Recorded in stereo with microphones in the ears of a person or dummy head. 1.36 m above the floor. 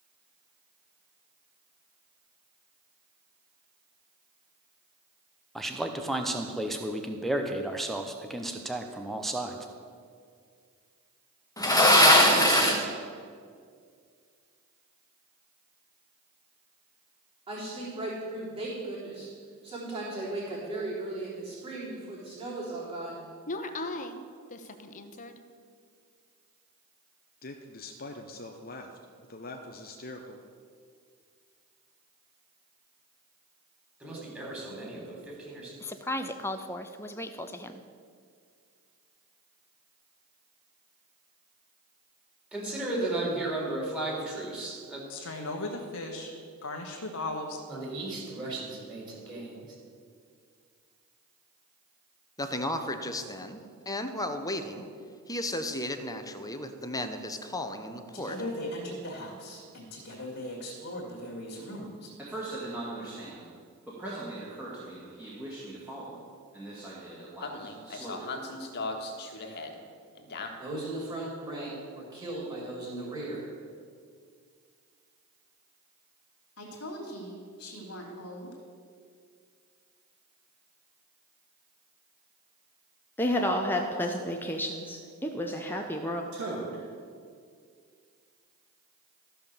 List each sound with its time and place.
5.5 s a man speaking: centre (ahead or behind), 0.7 m
11.6 s a sliding door: 20° left (ahead or behind), 1.0 m
17.5 s a woman speaking: 35° right (ahead or behind), 3.5 m
23.5 s a woman speaking: 45° left (ahead or behind), 1.0 m
27.4 s a man speaking: 50° left (ahead or behind), 0.7 m
34.0 s a man speaking: 10° right (ahead or behind), 3.5 m
35.8 s a woman speaking: 15° left (ahead or behind), 0.6 m
42.5 s a man speaking: 5° right (ahead or behind), 3 m
45.1 s a woman speaking: 75° left (ahead or behind), 1.3 m
47.7 s a man speaking: 20° right (ahead or behind), 4.5 m
52.4 s a man speaking: 20° left (ahead or behind), 0.8 m
58.1 s a man speaking: 60° left (ahead or behind), 2 m
62.2 s a man speaking: 10° right (ahead or behind), 2 m
67.4 s a man speaking: 60° left (ahead or behind), 1.4 m
70.6 s a man speaking: 25° right (ahead or behind), 3.5 m
76.6 s a woman speaking: 75° left (ahead or behind), 2.5 m
83.2 s a woman speaking: 10° left (ahead or behind), 0.6 m
86.3 s a man speaking: 75° right (ahead or behind), 2.0 m